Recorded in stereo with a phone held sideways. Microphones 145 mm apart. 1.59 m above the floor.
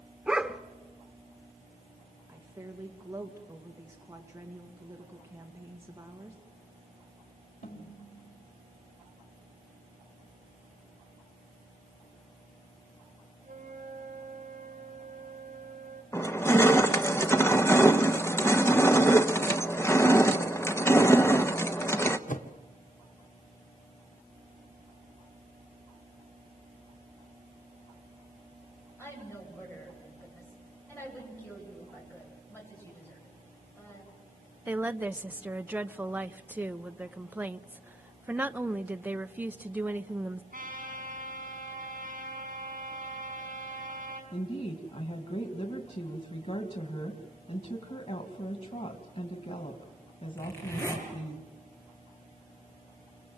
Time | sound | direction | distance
0.3 | a dog barking | 5° right (ahead or behind) | 1.0 m
2.3 | a woman speaking | 20° right (ahead or behind) | 2 m
7.6 | a snare drum | 75° left (ahead or behind) | 4 m
13.4 | a flute | 65° right (ahead or behind) | 3.5 m
16.1 | crushing | 20° left (ahead or behind) | 1.1 m
22.3 | a whoosh | 65° left (ahead or behind) | 1.3 m
29.0 | a woman speaking | 15° left (ahead or behind) | 9.5 m
34.7 | a woman speaking | 10° right (ahead or behind) | 0.6 m
40.5 | a trumpet | 70° right (ahead or behind) | 6.5 m
44.3 | a woman speaking | 55° left (ahead or behind) | 2 m
50.4 | a zipper | 15° left (ahead or behind) | 7 m